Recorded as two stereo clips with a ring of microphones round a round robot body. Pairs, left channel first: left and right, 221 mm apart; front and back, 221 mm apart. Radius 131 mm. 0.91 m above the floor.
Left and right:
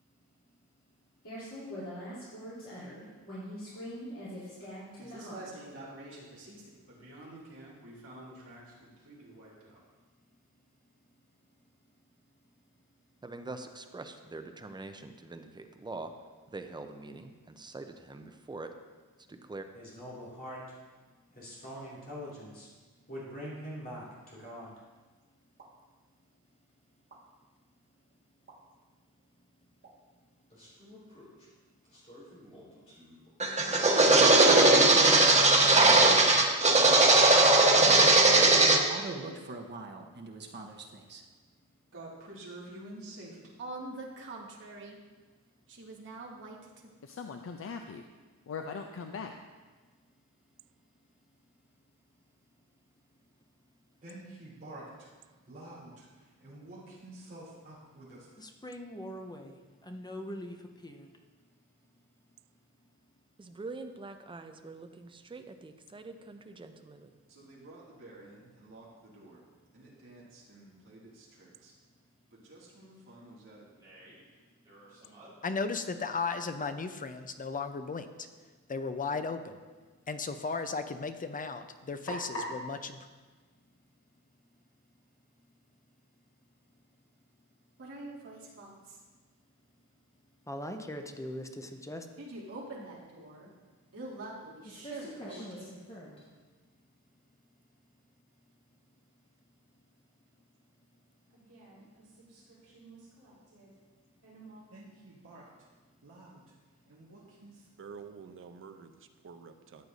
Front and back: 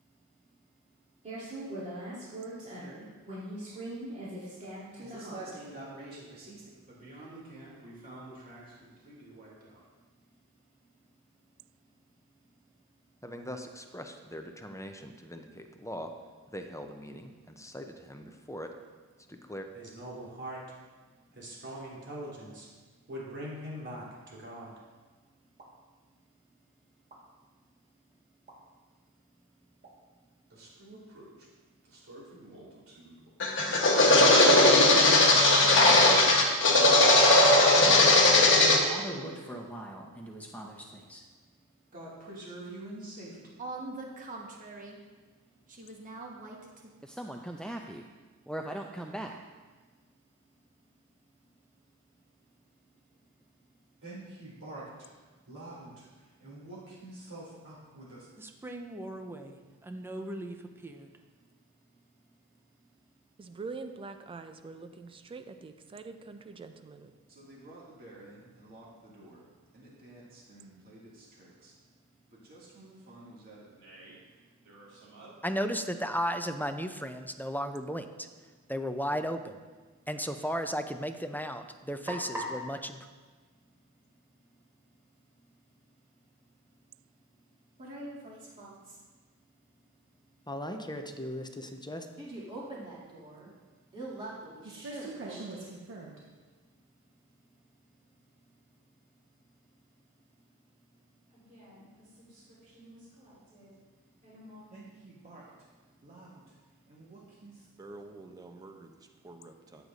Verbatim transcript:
Scarcely were the last words uttered when he screamed as if stabbed to the heart. This last named operation for ceasing. But beyond the camp, we found tracks completely wiped out. Having thus expressed their determination to vindicate the law, they held a meeting and cited him before it to declare his noble heart, his strong intelligence would bring him back to God. As Phil approached, the starving multitude Otto looked for a while into his father's face. God preserve you in safety. On the contrary, she was now white to... If someone comes after you, or if I don't come back. Then he barked, loud, and woke himself up with a... The spring wore away, and no relief appeared. His brilliant black eyes were looking straight at the excited country gentleman. So they brought the bear in and locked the door, and it danced and played its tricks. But just when the fun was at... Nay, there are some other... I noticed that the eyes of my new friends no longer blinked. They were wide open, and so far as I could make them out, their faces were much improved. What are your voice faults? All I care to do is to suggest... If you open that door, ill luck will be sure. His first impression was confirmed. Again, a subscription was collected. Then he barked, loud, and woke his... Beryl will now murder this poor reptile.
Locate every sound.
1.2 s a woman speaking: 120° left, 3 m
5.0 s a man speaking: 130° right, 2.5 m
6.9 s a man speaking: 125° right, 3 m
13.2 s a man speaking: 55° right, 0.6 m
19.7 s a man speaking: 145° left, 3.5 m
25.6 s a pop: 130° right, 1.7 m
30.5 s a man speaking: 155° left, 4 m
33.4 s a drill: 30° right, 1.1 m
38.9 s a man speaking: 80° right, 1.1 m
41.9 s a woman speaking: 125° right, 2.5 m
43.6 s a woman speaking: 125° right, 1.3 m
47.0 s a man speaking: 85° left, 0.5 m
54.0 s a man speaking: 150° right, 4 m
58.4 s a woman speaking: 120° left, 0.8 m
63.4 s a woman speaking: 135° right, 0.5 m
67.3 s a man speaking: 130° right, 2.5 m
73.8 s a man speaking: 170° right, 4.5 m
75.4 s a man speaking: 80° left, 0.6 m
82.1 s frying: 100° left, 3 m
87.8 s a woman speaking: 125° right, 2.5 m
90.5 s a man speaking: 35° left, 0.7 m
92.2 s a woman speaking: 110° right, 2.5 m
94.7 s a woman speaking: 155° left, 1.3 m
101.3 s a woman speaking: 120° right, 4.5 m
104.7 s a man speaking: 120° right, 1.3 m
107.8 s a man speaking: 110° right, 0.6 m